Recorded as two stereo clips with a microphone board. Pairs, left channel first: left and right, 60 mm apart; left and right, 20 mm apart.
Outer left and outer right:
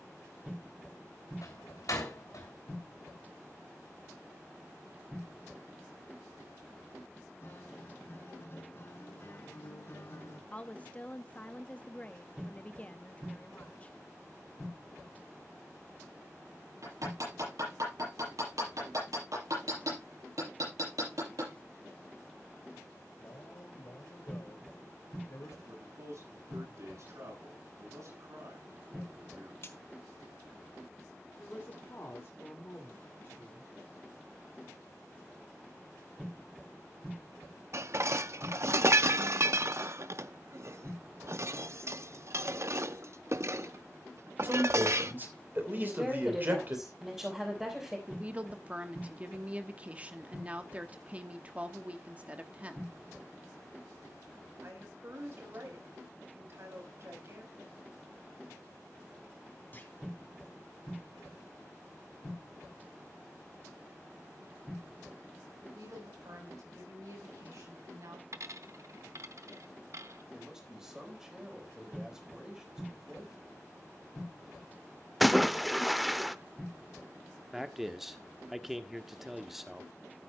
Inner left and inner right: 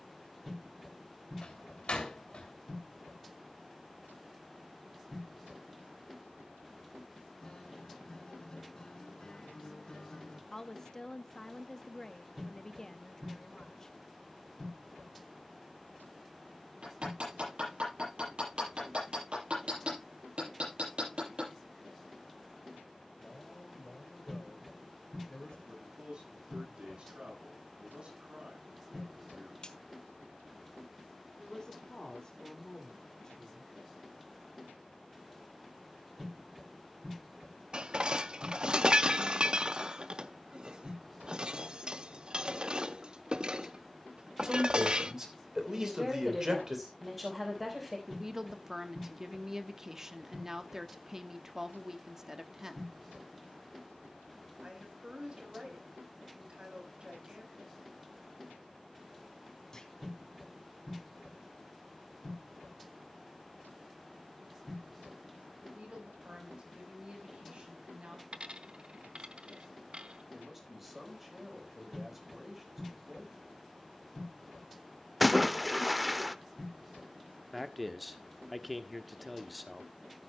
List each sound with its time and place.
1.4 s a door slam: 75° left (ahead or behind), 3 m
7.4 s a guitar: 45° left (ahead or behind), 4.5 m
10.5 s a woman speaking: 25° left (ahead or behind), 0.8 m
16.8 s hammering: 75° right (ahead or behind), 7.5 m
23.2 s a man speaking: 55° left (ahead or behind), 2.5 m
25.7 s a man speaking: 60° right (ahead or behind), 7 m
29.6 s a crack: 45° left (ahead or behind), 1.2 m
31.4 s a woman speaking: 40° left (ahead or behind), 2.0 m
37.7 s dishes clattering: 55° right (ahead or behind), 0.6 m
44.4 s a man speaking: 35° right (ahead or behind), 3 m
45.8 s a woman speaking: 10° right (ahead or behind), 3.5 m
48.1 s a woman speaking: 25° right (ahead or behind), 1.1 m
54.6 s a woman speaking: 50° right (ahead or behind), 4.5 m
59.7 s a clunk: 35° left (ahead or behind), 1.9 m
65.6 s a woman speaking: 65° right (ahead or behind), 4.5 m
68.3 s a dropped coin: 60° right (ahead or behind), 0.8 m
70.3 s a man speaking: 10° right (ahead or behind), 4 m
75.2 s a splash: centre (ahead or behind), 0.6 m
77.5 s a man speaking: 5° right (ahead or behind), 1.0 m